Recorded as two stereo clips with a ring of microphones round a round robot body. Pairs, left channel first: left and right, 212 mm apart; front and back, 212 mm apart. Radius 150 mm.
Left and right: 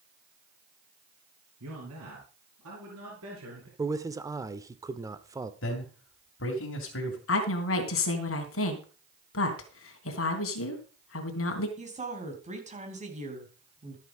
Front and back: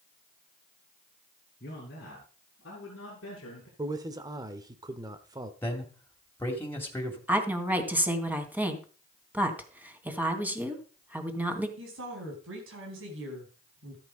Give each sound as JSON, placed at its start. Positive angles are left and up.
{"t": 1.6, "sound": "a man speaking", "azimuth_deg": -60, "distance_m": 4.0}
{"t": 3.8, "sound": "a man speaking", "azimuth_deg": -135, "distance_m": 0.9}
{"t": 5.6, "sound": "a man speaking", "azimuth_deg": 80, "distance_m": 2.5}
{"t": 7.3, "sound": "a woman speaking", "azimuth_deg": 100, "distance_m": 3.0}
{"t": 11.8, "sound": "a woman speaking", "azimuth_deg": -145, "distance_m": 4.0}